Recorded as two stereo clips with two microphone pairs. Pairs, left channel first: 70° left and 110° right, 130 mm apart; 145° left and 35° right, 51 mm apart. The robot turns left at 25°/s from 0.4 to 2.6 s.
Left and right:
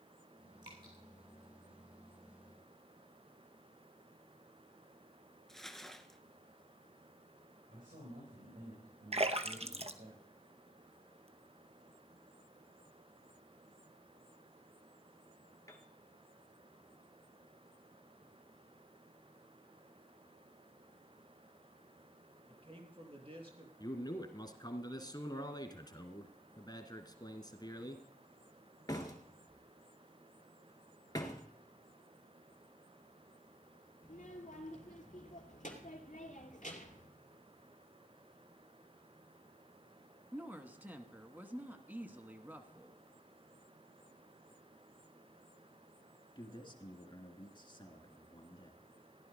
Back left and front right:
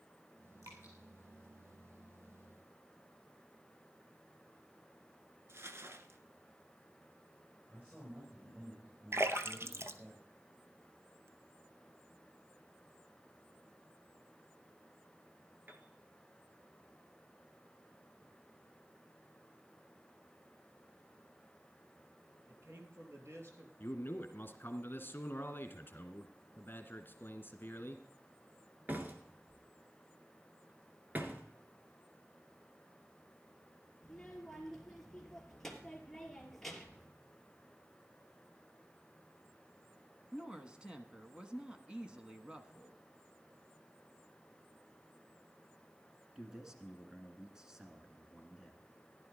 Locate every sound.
0.6 s dripping: 50° right, 4.5 m; by 0.9 s 60° right, 4.5 m
5.5 s crumpling: 20° right, 0.9 m
7.7 s a man speaking: 100° right, 7.5 m
9.1 s a splash: 70° right, 0.8 m
15.7 s a piano: 5° left, 1.7 m
22.5 s a man speaking: 70° right, 3 m
23.8 s a man speaking: 120° left, 1.4 m
28.9 s a door slam: 10° left, 1.6 m
34.0 s a child speaking: 55° left, 2.5 m
40.3 s a woman speaking: 70° right, 1.0 m
46.4 s a man speaking: 35° left, 2 m